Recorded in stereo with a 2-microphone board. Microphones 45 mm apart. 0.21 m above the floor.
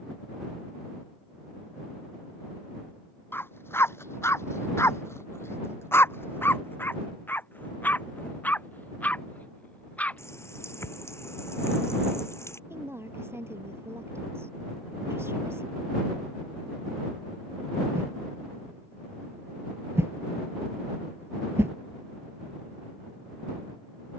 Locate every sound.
3.3 s a dog barking: 55° left (ahead or behind); by 10.2 s 30° left (ahead or behind)
10.2 s a running tap: 80° left
12.7 s a woman speaking: 70° right (ahead or behind)
17.9 s a whoosh: 70° right (ahead or behind)